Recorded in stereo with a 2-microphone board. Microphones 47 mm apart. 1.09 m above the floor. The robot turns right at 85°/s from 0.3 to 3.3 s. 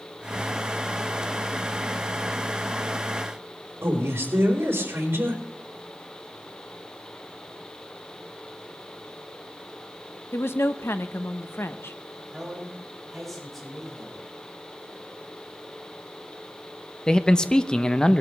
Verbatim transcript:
Oh, yes, there is, stranger. There was no panic among the French. No one hastened to meet him. They had been speaking in an undertone.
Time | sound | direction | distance
3.8 | a man speaking | 55° right (ahead or behind) | 4 m
10.3 | a woman speaking | 55° left (ahead or behind) | 0.8 m
12.3 | a man speaking | centre (ahead or behind) | 7.5 m
17.1 | a man speaking | 15° left (ahead or behind) | 0.7 m